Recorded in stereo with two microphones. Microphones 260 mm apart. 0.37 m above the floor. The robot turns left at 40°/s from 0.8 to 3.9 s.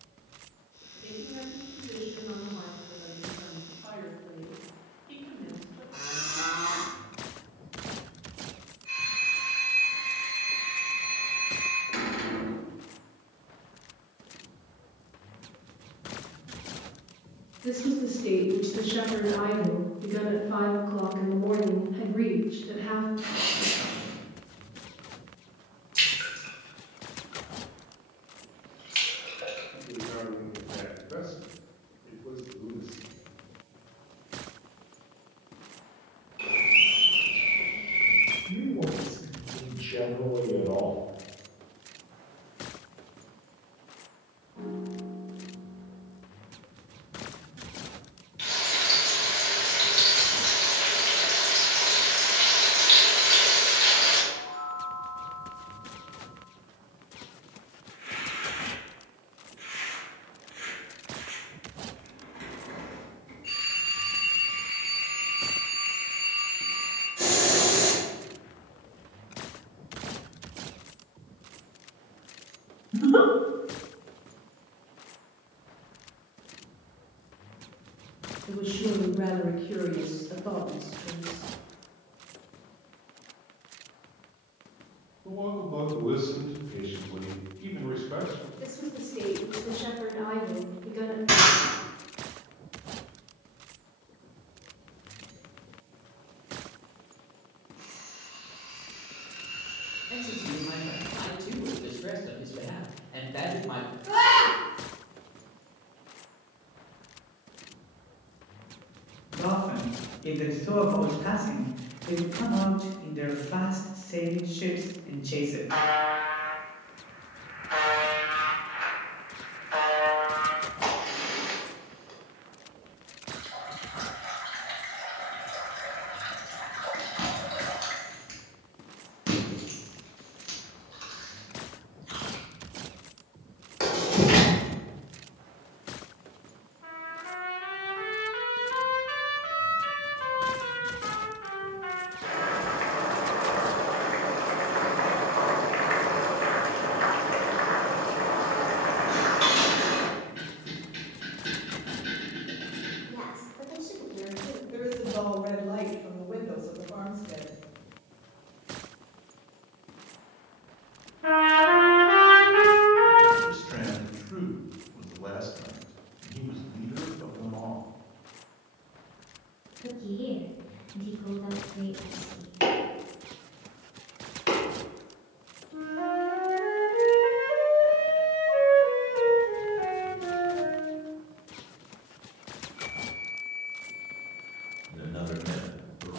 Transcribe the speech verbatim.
Taking a seated position on the mark relating from each fireplace, he commenced to play. This was the state which the shepherd idle, begun at five o'clock in the morning, had reached at half. Regarding that investment, it was lunacy. Do you want speaking generally at all? It was surely rather a curious, a thoughtless choice. The Wogglebug listened patiently, even respectfully. This was the state which the shepherd idle, begun at And since he was my friend, I too was distressed on his behalf, and banded my ah! And often, if they saw a boat passing, they would come out in their fast-sailing ships and chase it. Yes, but they shouldn't interfere. There is a dull red light from the windows of the farmstead. Tristram the True was the last knight, and he was leader of them all. Looky here, and he pulled out three esky. In another minute,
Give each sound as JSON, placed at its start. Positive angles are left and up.
{"t": 1.0, "sound": "a woman speaking", "azimuth_deg": -50, "distance_m": 1.6}
{"t": 5.9, "sound": "a squeak", "side_deg": -15, "distance_m": 1.0}
{"t": 8.8, "sound": "a phone ringing", "side_deg": -75, "distance_m": 1.4}
{"t": 11.9, "sound": "a cupboard door", "side_deg": -65, "distance_m": 1.4}
{"t": 17.6, "sound": "a woman speaking", "side_deg": -60, "distance_m": 1.8}
{"t": 23.2, "sound": "a sneeze", "side_deg": -60, "distance_m": 1.9}
{"t": 25.9, "sound": "a splash", "side_deg": -35, "distance_m": 0.8}
{"t": 29.7, "sound": "a man speaking", "side_deg": 15, "distance_m": 0.9}
{"t": 36.4, "sound": "a bird", "side_deg": 20, "distance_m": 0.6}
{"t": 38.5, "sound": "a man speaking", "side_deg": 25, "distance_m": 1.5}
{"t": 44.5, "sound": "a piano", "side_deg": -25, "distance_m": 1.0}
{"t": 48.4, "sound": "frying", "side_deg": -40, "distance_m": 1.4}
{"t": 54.3, "sound": "a chime", "side_deg": 0, "distance_m": 1.0}
{"t": 57.9, "sound": "tearing paper", "side_deg": -80, "distance_m": 0.9}
{"t": 63.4, "sound": "a phone ringing", "side_deg": 40, "distance_m": 0.9}
{"t": 67.2, "sound": "a hiss", "side_deg": -45, "distance_m": 2.0}
{"t": 72.9, "sound": "a giggle", "side_deg": -10, "distance_m": 0.6}
{"t": 78.5, "sound": "a woman speaking", "side_deg": 5, "distance_m": 1.1}
{"t": 85.2, "sound": "a man speaking", "side_deg": -20, "distance_m": 0.8}
{"t": 88.6, "sound": "a woman speaking", "side_deg": -5, "distance_m": 1.1}
{"t": 91.3, "sound": "breaking glass", "side_deg": -80, "distance_m": 1.6}
{"t": 97.8, "sound": "cutlery clinking", "side_deg": -75, "distance_m": 1.9}
{"t": 100.1, "sound": "a man speaking", "side_deg": 15, "distance_m": 0.9}
{"t": 104.1, "sound": "a scream", "side_deg": 10, "distance_m": 1.4}
{"t": 109.3, "sound": "a man speaking", "side_deg": 40, "distance_m": 0.9}
{"t": 115.7, "sound": "a buzzer", "side_deg": -70, "distance_m": 1.3}
{"t": 120.8, "sound": "a crack", "side_deg": 5, "distance_m": 1.0}
{"t": 123.3, "sound": "a running tap", "side_deg": -40, "distance_m": 1.8}
{"t": 126.9, "sound": "chewing", "side_deg": -55, "distance_m": 1.2}
{"t": 133.8, "sound": "writing", "side_deg": 35, "distance_m": 1.3}
{"t": 136.8, "sound": "a trumpet", "side_deg": 60, "distance_m": 0.6}
{"t": 142.2, "sound": "boiling", "side_deg": -55, "distance_m": 0.7}
{"t": 149.1, "sound": "dishes clattering", "side_deg": -25, "distance_m": 1.1}
{"t": 153.1, "sound": "a woman speaking", "side_deg": 10, "distance_m": 1.2}
{"t": 154.7, "sound": "a woman speaking", "side_deg": -10, "distance_m": 1.4}
{"t": 161.2, "sound": "a trumpet", "side_deg": -65, "distance_m": 1.5}
{"t": 163.5, "sound": "a man speaking", "side_deg": 5, "distance_m": 0.9}
{"t": 169.8, "sound": "a woman speaking", "side_deg": 30, "distance_m": 1.9}
{"t": 172.6, "sound": "chopping", "side_deg": 45, "distance_m": 1.1}
{"t": 175.7, "sound": "a flute", "side_deg": -75, "distance_m": 0.6}
{"t": 182.7, "sound": "a flute", "side_deg": -70, "distance_m": 1.8}
{"t": 184.9, "sound": "a man speaking", "side_deg": 20, "distance_m": 1.3}